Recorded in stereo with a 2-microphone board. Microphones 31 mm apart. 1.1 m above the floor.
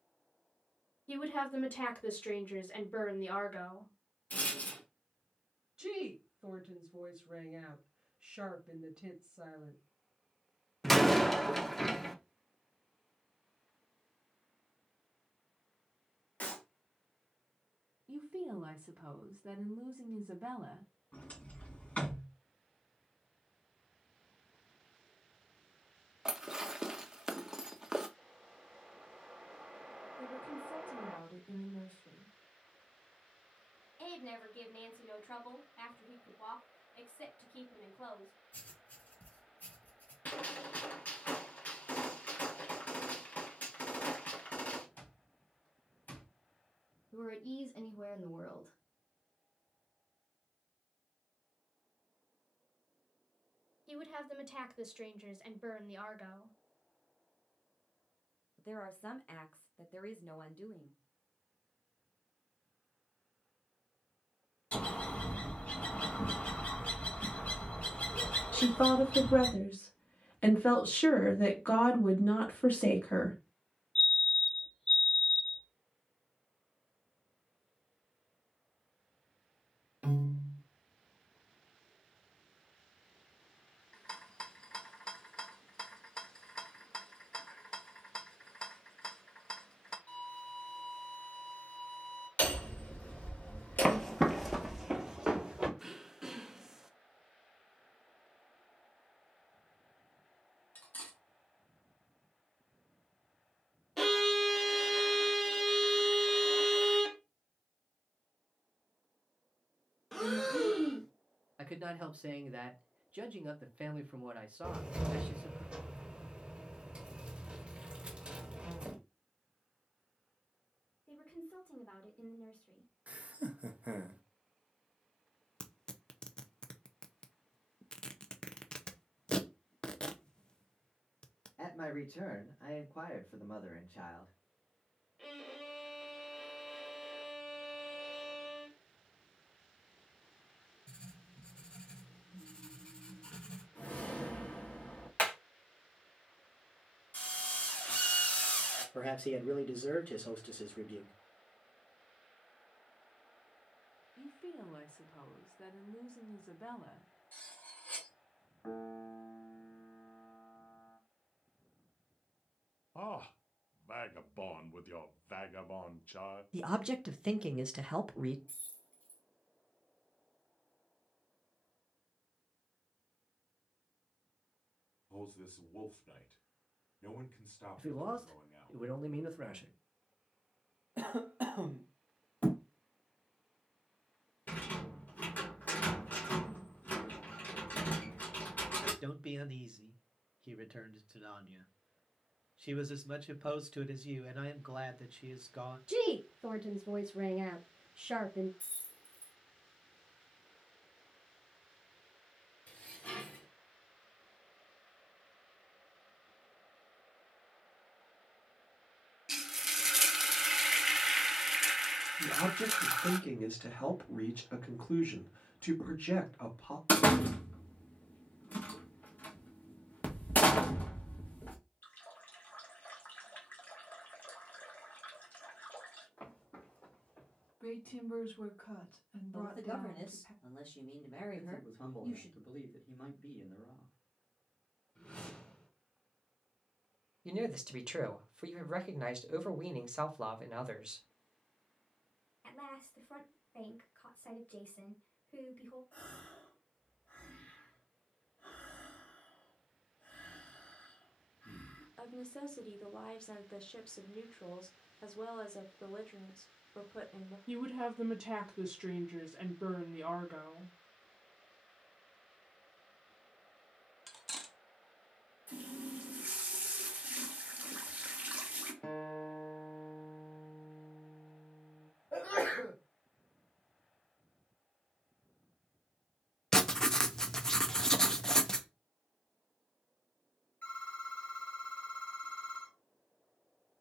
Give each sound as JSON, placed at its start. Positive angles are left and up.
{"t": 1.1, "sound": "a woman speaking", "side_deg": 70, "distance_m": 1.6}
{"t": 4.3, "sound": "a rattle", "side_deg": 65, "distance_m": 1.3}
{"t": 5.8, "sound": "a woman speaking", "side_deg": -25, "distance_m": 1.1}
{"t": 10.8, "sound": "a door slam", "side_deg": 5, "distance_m": 0.7}
{"t": 16.4, "sound": "a clap", "side_deg": 80, "distance_m": 2.0}
{"t": 18.1, "sound": "a woman speaking", "side_deg": -55, "distance_m": 0.9}
{"t": 21.1, "sound": "a sliding door", "side_deg": 55, "distance_m": 2.0}
{"t": 26.2, "sound": "dishes clattering", "side_deg": -20, "distance_m": 0.7}
{"t": 28.2, "sound": "a whoosh", "side_deg": -30, "distance_m": 1.1}
{"t": 30.2, "sound": "a woman speaking", "side_deg": 80, "distance_m": 2.5}
{"t": 34.0, "sound": "a woman speaking", "side_deg": 65, "distance_m": 2.5}
{"t": 38.5, "sound": "writing", "side_deg": 75, "distance_m": 1.3}
{"t": 40.2, "sound": "a gunshot", "side_deg": 70, "distance_m": 2.0}
{"t": 45.0, "sound": "an alarm clock", "side_deg": 70, "distance_m": 1.9}
{"t": 47.1, "sound": "a woman speaking", "side_deg": 65, "distance_m": 1.2}
{"t": 53.9, "sound": "a woman speaking", "side_deg": -20, "distance_m": 1.0}
{"t": 58.6, "sound": "a woman speaking", "side_deg": 60, "distance_m": 0.8}
{"t": 64.7, "sound": "a bird", "side_deg": 60, "distance_m": 1.7}
{"t": 68.5, "sound": "a woman speaking", "side_deg": 85, "distance_m": 1.7}
{"t": 74.0, "sound": "a fire alarm", "side_deg": 25, "distance_m": 1.2}
{"t": 80.0, "sound": "a piano", "side_deg": -65, "distance_m": 0.9}
{"t": 83.9, "sound": "a rattle", "side_deg": 30, "distance_m": 0.5}
{"t": 90.1, "sound": "a violin", "side_deg": 65, "distance_m": 1.9}
{"t": 92.4, "sound": "hammering", "side_deg": 85, "distance_m": 2.0}
{"t": 93.8, "sound": "footsteps", "side_deg": 15, "distance_m": 1.1}
{"t": 95.8, "sound": "throat clearing", "side_deg": -15, "distance_m": 0.5}
{"t": 100.8, "sound": "cutlery clinking", "side_deg": 85, "distance_m": 1.5}
{"t": 104.0, "sound": "a violin", "side_deg": 5, "distance_m": 0.7}
{"t": 110.1, "sound": "breathing", "side_deg": 5, "distance_m": 0.7}
{"t": 111.6, "sound": "a man speaking", "side_deg": -45, "distance_m": 0.9}
{"t": 114.6, "sound": "a cupboard door", "side_deg": -40, "distance_m": 1.2}
{"t": 121.1, "sound": "a woman speaking", "side_deg": 70, "distance_m": 1.9}
{"t": 123.1, "sound": "laughter", "side_deg": -55, "distance_m": 0.6}
{"t": 125.6, "sound": "tearing paper", "side_deg": 30, "distance_m": 0.5}
{"t": 131.6, "sound": "a man speaking", "side_deg": 80, "distance_m": 1.6}
{"t": 135.2, "sound": "a violin", "side_deg": 5, "distance_m": 1.1}
{"t": 140.9, "sound": "writing", "side_deg": 35, "distance_m": 0.7}
{"t": 143.8, "sound": "a whoosh", "side_deg": 65, "distance_m": 2.0}
{"t": 145.2, "sound": "hammering", "side_deg": 65, "distance_m": 1.5}
{"t": 147.1, "sound": "a drill", "side_deg": 85, "distance_m": 1.6}
{"t": 148.9, "sound": "a man speaking", "side_deg": 55, "distance_m": 2.0}
{"t": 154.2, "sound": "a woman speaking", "side_deg": 40, "distance_m": 1.0}
{"t": 157.3, "sound": "cutlery clinking", "side_deg": 80, "distance_m": 2.5}
{"t": 158.6, "sound": "a piano", "side_deg": 75, "distance_m": 1.1}
{"t": 162.9, "sound": "a man speaking", "side_deg": 70, "distance_m": 0.7}
{"t": 166.5, "sound": "a man speaking", "side_deg": -25, "distance_m": 0.6}
{"t": 168.5, "sound": "keys jangling", "side_deg": 65, "distance_m": 1.9}
{"t": 175.1, "sound": "a man speaking", "side_deg": 60, "distance_m": 2.5}
{"t": 177.8, "sound": "a man speaking", "side_deg": -30, "distance_m": 0.8}
{"t": 181.0, "sound": "a cough", "side_deg": -80, "distance_m": 0.7}
{"t": 182.4, "sound": "a thud", "side_deg": 75, "distance_m": 2.5}
{"t": 184.5, "sound": "a rattle", "side_deg": 80, "distance_m": 1.9}
{"t": 189.0, "sound": "a man speaking", "side_deg": -30, "distance_m": 0.7}
{"t": 195.9, "sound": "a woman speaking", "side_deg": -30, "distance_m": 0.6}
{"t": 198.6, "sound": "keys jangling", "side_deg": 50, "distance_m": 0.8}
{"t": 202.7, "sound": "dishes clattering", "side_deg": 80, "distance_m": 2.5}
{"t": 209.3, "sound": "frying", "side_deg": -10, "distance_m": 0.7}
{"t": 212.2, "sound": "a man speaking", "side_deg": 70, "distance_m": 1.4}
{"t": 216.9, "sound": "a door slam", "side_deg": 70, "distance_m": 1.0}
{"t": 221.8, "sound": "a running tap", "side_deg": 70, "distance_m": 1.3}
{"t": 226.2, "sound": "footsteps", "side_deg": 60, "distance_m": 2.0}
{"t": 227.6, "sound": "a woman speaking", "side_deg": 65, "distance_m": 1.8}
{"t": 229.3, "sound": "a man speaking", "side_deg": 75, "distance_m": 1.4}
{"t": 231.3, "sound": "a man speaking", "side_deg": 65, "distance_m": 2.0}
{"t": 234.9, "sound": "a whoosh", "side_deg": 45, "distance_m": 1.5}
{"t": 237.2, "sound": "a man speaking", "side_deg": -25, "distance_m": 1.0}
{"t": 242.4, "sound": "a woman speaking", "side_deg": 70, "distance_m": 2.5}
{"t": 245.9, "sound": "a gasp", "side_deg": 60, "distance_m": 2.5}
{"t": 252.0, "sound": "a woman speaking", "side_deg": 30, "distance_m": 1.1}
{"t": 257.5, "sound": "a woman speaking", "side_deg": -25, "distance_m": 0.7}
{"t": 264.1, "sound": "cutlery clinking", "side_deg": 0, "distance_m": 0.7}
{"t": 265.5, "sound": "a running tap", "side_deg": -70, "distance_m": 1.0}
{"t": 268.8, "sound": "a guitar", "side_deg": 40, "distance_m": 0.7}
{"t": 272.1, "sound": "a sneeze", "side_deg": 75, "distance_m": 2.5}
{"t": 276.5, "sound": "writing", "side_deg": 20, "distance_m": 0.5}
{"t": 280.6, "sound": "a phone ringing", "side_deg": 90, "distance_m": 2.0}